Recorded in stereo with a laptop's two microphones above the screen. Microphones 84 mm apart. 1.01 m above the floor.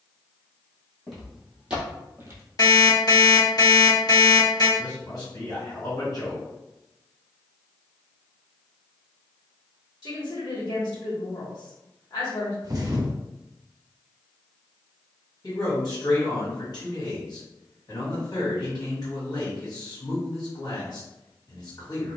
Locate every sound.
1.1 s footsteps: 5° left (ahead or behind), 1.5 m; by 2.4 s 35° right (ahead or behind), 1.2 m
2.6 s an alarm clock: 55° left (ahead or behind), 0.8 m
4.8 s a man speaking: 50° left (ahead or behind), 1.8 m
10.0 s a woman speaking: 60° left (ahead or behind), 1.3 m
12.6 s a thud: 50° right (ahead or behind), 1.0 m
15.4 s a man speaking: 55° left (ahead or behind), 1.7 m